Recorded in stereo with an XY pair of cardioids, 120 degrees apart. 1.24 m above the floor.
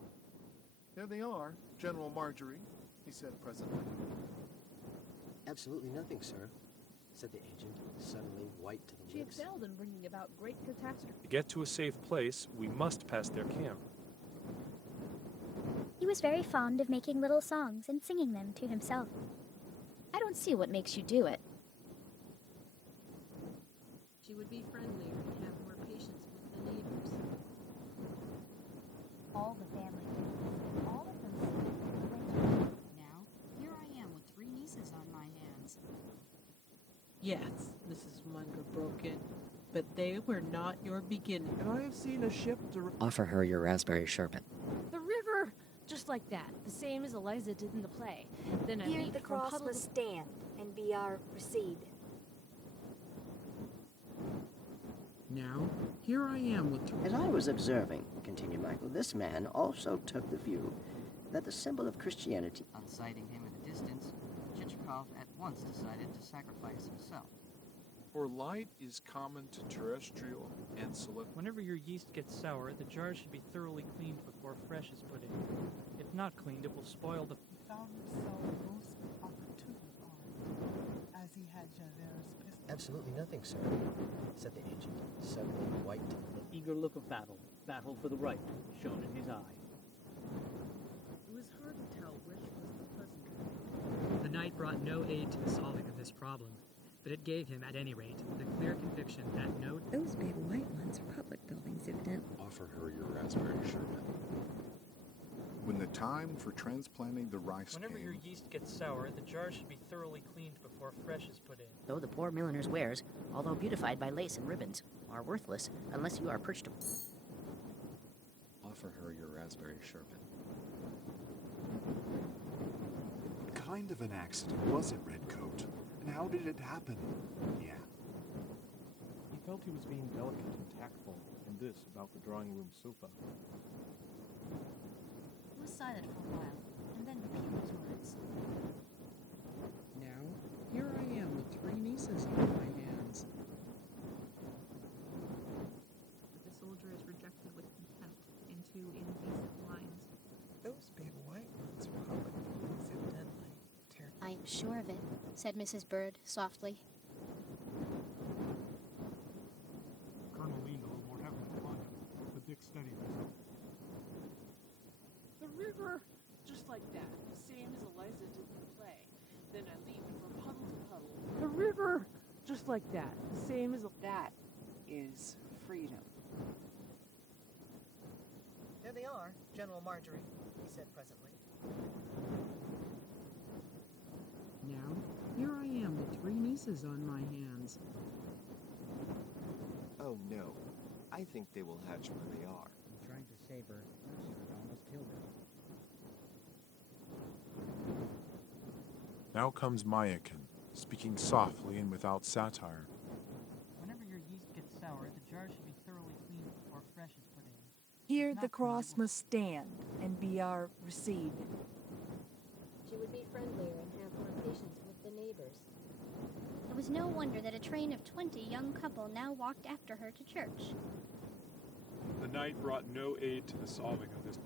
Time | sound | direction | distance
1.0 | a man speaking | 35° left | ?
5.5 | a man speaking | 55° left | ?
9.1 | a woman speaking | 70° left | ?
11.2 | a man speaking | 35° right | ?
16.0 | a woman speaking | 15° left | ?
20.1 | a woman speaking | 60° left | ?
24.2 | a woman speaking | 50° left | ?
29.3 | a woman speaking | 45° left | ?
32.9 | a woman speaking | 45° left | ?
37.2 | a woman speaking | 10° left | ?
41.6 | a woman speaking | 45° right | ?
43.0 | a man speaking | 45° right | ?
44.9 | a woman speaking | 15° right | ?
48.8 | a woman speaking | 25° right | ?
55.3 | a woman speaking | 30° left | ?
57.0 | a man speaking | 10° left | ?
62.7 | a man speaking | 40° left | ?
68.1 | a man speaking | 5° left | ?
71.3 | a man speaking | 55° right | ?
77.5 | a woman speaking | 55° left | ?
82.7 | a man speaking | 45° right | ?
86.5 | a man speaking | 15° left | ?
91.2 | a woman speaking | 35° left | ?
94.2 | a man speaking | 25° left | ?
99.9 | a woman speaking | 10° right | ?
102.4 | a man speaking | 30° left | ?
105.7 | a man speaking | 35° left | ?
107.7 | a man speaking | 15° left | ?
111.9 | a man speaking | 25° right | ?
116.8 | cutlery clinking | 25° left | ?
118.6 | a man speaking | 15° right | ?
123.4 | a man speaking | 10° right | ?
129.3 | a man speaking | 55° left | ?
135.6 | a woman speaking | 55° left | ?
139.9 | a woman speaking | 45° left | ?
146.3 | a woman speaking | 30° right | ?
150.6 | a woman speaking | 15° right | ?
154.2 | a woman speaking | 10° right | ?
160.3 | a man speaking | 65° left | ?
165.4 | a woman speaking | 65° right | ?
171.4 | a woman speaking | 30° right | ?
174.0 | a woman speaking | 70° right | ?
178.8 | a man speaking | 20° right | ?
184.6 | a woman speaking | 30° left | ?
190.0 | a man speaking | 55° left | ?
192.9 | a man speaking | 10° left | ?
199.3 | a man speaking | 65° left | ?
203.8 | a man speaking | 20° left | ?
208.1 | a woman speaking | 30° right | ?
212.9 | a woman speaking | 40° left | ?
216.7 | a woman speaking | 40° right | ?
222.2 | a man speaking | 15° left | ?